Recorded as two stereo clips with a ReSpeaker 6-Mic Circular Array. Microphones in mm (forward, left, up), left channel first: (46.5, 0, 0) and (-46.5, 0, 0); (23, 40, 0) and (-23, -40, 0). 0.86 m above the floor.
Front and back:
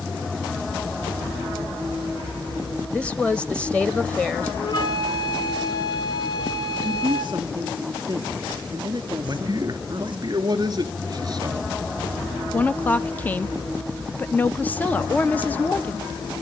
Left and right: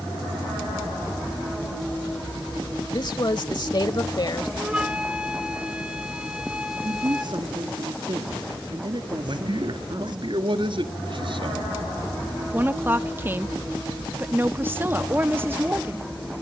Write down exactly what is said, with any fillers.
This was the state of affairs. To do something complete, and then it does. My dear, my dear, what is it? One o'clock came, but no Priscilla or Missus Morgan.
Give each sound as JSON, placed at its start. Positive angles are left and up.
{"t": 2.9, "sound": "a woman speaking", "azimuth_deg": 75, "distance_m": 1.0}
{"t": 4.6, "sound": "a flute", "azimuth_deg": -40, "distance_m": 2.5}
{"t": 6.8, "sound": "a man speaking", "azimuth_deg": -140, "distance_m": 1.7}
{"t": 9.2, "sound": "a man speaking", "azimuth_deg": -140, "distance_m": 1.7}
{"t": 12.5, "sound": "a woman speaking", "azimuth_deg": -65, "distance_m": 0.6}